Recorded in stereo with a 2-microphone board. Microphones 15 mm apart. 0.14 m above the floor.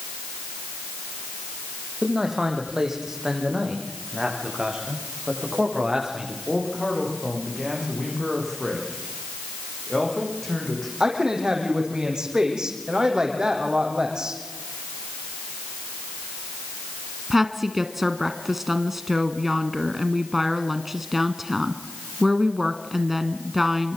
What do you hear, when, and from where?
2.0 s a man speaking: 30° right (ahead or behind), 5.5 m; by 6.4 s 40° right (ahead or behind), 9.5 m
6.5 s a man speaking: 25° left (ahead or behind), 10 m
11.0 s a woman speaking: 45° right (ahead or behind), 6.5 m
17.3 s a woman speaking: 15° right (ahead or behind), 1.4 m